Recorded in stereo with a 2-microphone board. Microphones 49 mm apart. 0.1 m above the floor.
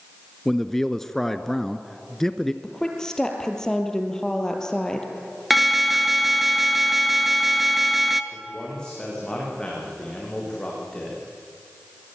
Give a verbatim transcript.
When the veal is fried brown, dip it in... A quick step had sounded in the hall outside. With one spasmodic bound, the animal dropped dead.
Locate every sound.
0.5 s a man speaking: 5° left (ahead or behind), 1.1 m
2.6 s a woman speaking: 15° left (ahead or behind), 3 m
5.5 s an alarm: centre (ahead or behind), 1.0 m
8.3 s a man speaking: 15° left (ahead or behind), 9.5 m